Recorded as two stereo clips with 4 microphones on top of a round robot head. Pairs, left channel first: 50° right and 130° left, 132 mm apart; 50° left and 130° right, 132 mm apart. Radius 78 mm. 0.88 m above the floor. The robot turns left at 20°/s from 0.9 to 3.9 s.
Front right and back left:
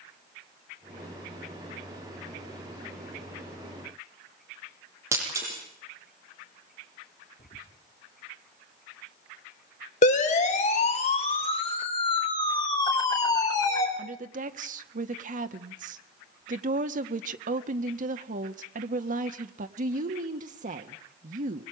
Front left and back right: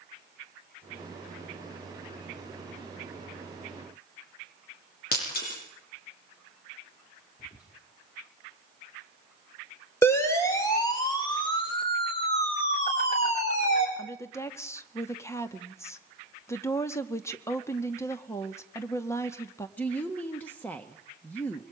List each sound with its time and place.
5.1 s breaking glass: 60° left, 9 m
7.4 s whispering: 10° right, 2.5 m
10.0 s a siren: 20° right, 5 m; by 13.9 s 15° left, 6.5 m
14.0 s a woman speaking: 120° left, 1.8 m
19.8 s a woman speaking: 125° left, 1.5 m